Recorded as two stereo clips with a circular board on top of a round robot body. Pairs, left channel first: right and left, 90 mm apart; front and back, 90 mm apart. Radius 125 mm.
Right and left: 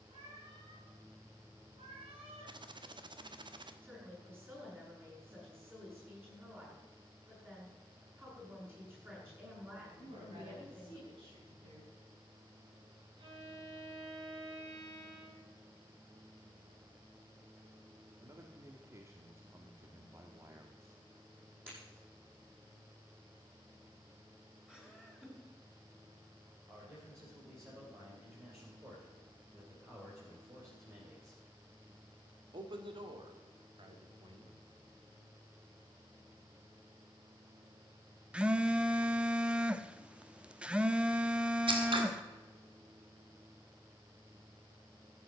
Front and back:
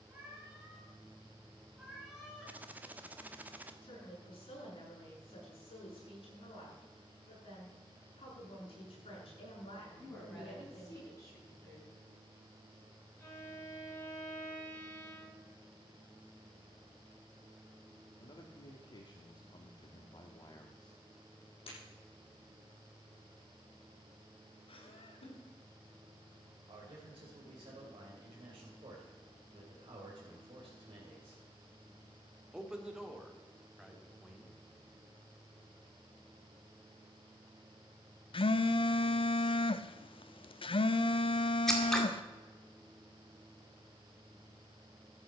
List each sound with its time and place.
0.1 s a cat meowing: 105° left, 5.5 m; by 2.5 s 85° left, 4 m
2.5 s typing on a keyboard: 110° left, 1.1 m
3.8 s a woman speaking: 20° left, 8 m
10.0 s a woman speaking: 60° left, 6 m
13.2 s a violin: 65° left, 4.5 m
18.2 s a man speaking: 35° left, 1.2 m
21.7 s breaking glass: 20° left, 7.5 m
24.7 s laughter: 5° left, 4 m
26.7 s a man speaking: 150° left, 3.5 m
32.5 s a man speaking: 100° left, 2 m
38.3 s a phone buzzing: 10° left, 0.7 m
41.7 s scissors: 85° left, 2 m